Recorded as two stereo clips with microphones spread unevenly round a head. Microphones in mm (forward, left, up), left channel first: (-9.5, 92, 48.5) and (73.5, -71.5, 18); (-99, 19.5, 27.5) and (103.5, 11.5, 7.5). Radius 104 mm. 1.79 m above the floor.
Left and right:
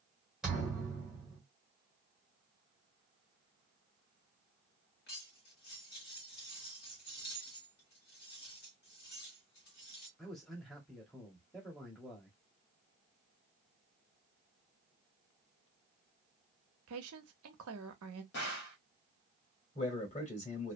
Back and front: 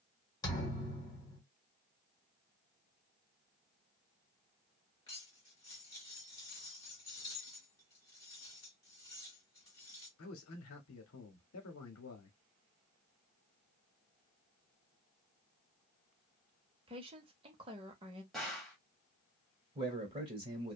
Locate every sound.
0.4 s a thud: 170° right, 1.6 m
5.1 s cutlery clinking: 110° left, 1.8 m
10.2 s a man speaking: 155° right, 0.9 m
16.9 s a woman speaking: 70° right, 0.8 m
18.3 s a gunshot: 90° left, 1.5 m
19.8 s a man speaking: 60° left, 1.5 m